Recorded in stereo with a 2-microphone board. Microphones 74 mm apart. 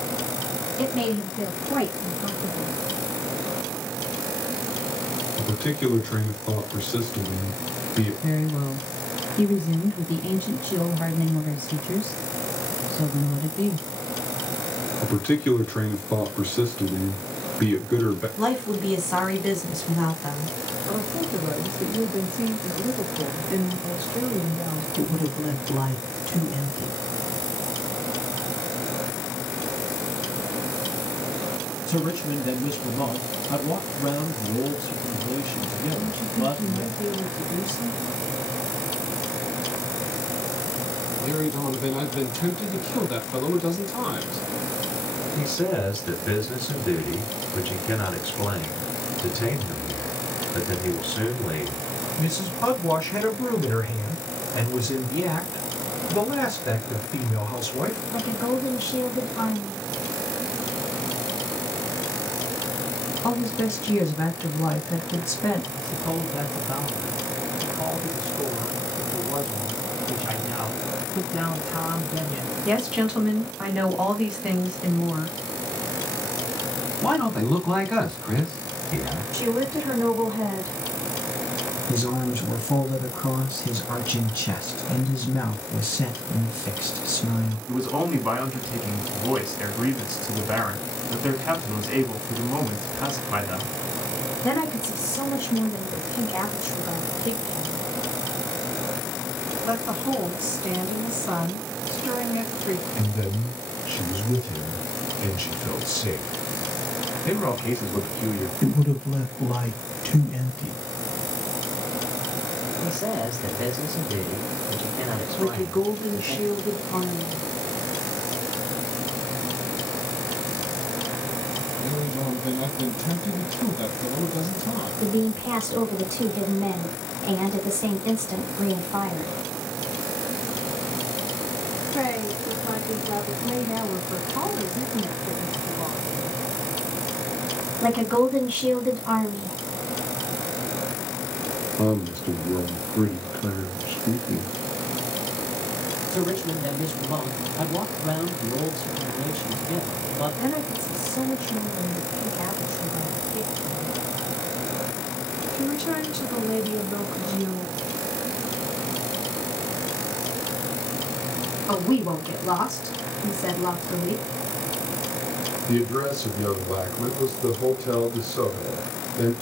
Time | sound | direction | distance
0.8 | a woman speaking | 15° right (ahead or behind) | 1.1 m
5.4 | a man speaking | 10° left (ahead or behind) | 1.4 m
8.2 | a woman speaking | 25° left (ahead or behind) | 1.0 m
15.0 | a man speaking | 25° left (ahead or behind) | 1.8 m
18.4 | a woman speaking | 5° right (ahead or behind) | 1.2 m
20.9 | a woman speaking | 25° right (ahead or behind) | 1.2 m
25.0 | a man speaking | 10° right (ahead or behind) | 1.6 m
31.9 | a man speaking | 45° left (ahead or behind) | 2 m
36.0 | a woman speaking | 20° right (ahead or behind) | 1.4 m
41.2 | a man speaking | centre (ahead or behind) | 1.4 m
45.4 | a man speaking | 20° left (ahead or behind) | 1.5 m
52.2 | a man speaking | 40° left (ahead or behind) | 2 m
58.1 | a woman speaking | 40° left (ahead or behind) | 1.3 m
63.2 | a woman speaking | 35° left (ahead or behind) | 1.4 m
65.7 | a man speaking | centre (ahead or behind) | 2.0 m
72.7 | a woman speaking | 10° right (ahead or behind) | 1.1 m
77.0 | a man speaking | 5° left (ahead or behind) | 1.0 m
79.3 | a woman speaking | 45° right (ahead or behind) | 1.4 m
81.9 | a man speaking | 20° left (ahead or behind) | 2 m
87.7 | a man speaking | 15° right (ahead or behind) | 1.5 m
94.4 | a woman speaking | 35° left (ahead or behind) | 2.0 m
99.6 | a woman speaking | 25° right (ahead or behind) | 1.5 m
103.0 | a man speaking | 35° left (ahead or behind) | 2 m
107.2 | a man speaking | 25° left (ahead or behind) | 1.1 m
108.6 | a man speaking | 15° left (ahead or behind) | 1.0 m
112.8 | a man speaking | 25° right (ahead or behind) | 1.1 m
115.4 | a woman speaking | 35° left (ahead or behind) | 1.6 m
121.8 | a man speaking | 60° left (ahead or behind) | 1.9 m
125.0 | a woman speaking | 35° right (ahead or behind) | 1.3 m
131.9 | a woman speaking | 30° left (ahead or behind) | 1.5 m
133.4 | a woman speaking | 15° right (ahead or behind) | 1.7 m
137.8 | a woman speaking | 20° right (ahead or behind) | 1.0 m
141.8 | a man speaking | 35° left (ahead or behind) | 1.2 m
146.1 | a man speaking | 5° left (ahead or behind) | 1.3 m
150.4 | a woman speaking | 30° left (ahead or behind) | 1.4 m
155.5 | a woman speaking | centre (ahead or behind) | 2.0 m
161.7 | a woman speaking | 40° left (ahead or behind) | 1.4 m
165.7 | a man speaking | 25° left (ahead or behind) | 2.0 m